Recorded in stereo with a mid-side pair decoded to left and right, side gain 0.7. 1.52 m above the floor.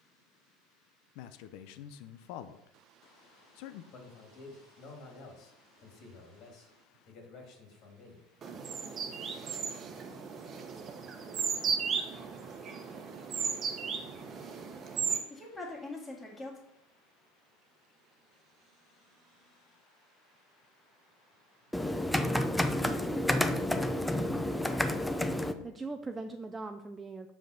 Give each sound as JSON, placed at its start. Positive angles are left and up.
{"t": 1.1, "sound": "a man speaking", "azimuth_deg": 70, "distance_m": 0.8}
{"t": 3.9, "sound": "a man speaking", "azimuth_deg": 60, "distance_m": 3.0}
{"t": 8.4, "sound": "a bird", "azimuth_deg": -40, "distance_m": 1.2}
{"t": 15.3, "sound": "a woman speaking", "azimuth_deg": 15, "distance_m": 2.5}
{"t": 21.7, "sound": "typing on a keyboard", "azimuth_deg": 5, "distance_m": 0.7}
{"t": 25.6, "sound": "a woman speaking", "azimuth_deg": -20, "distance_m": 0.6}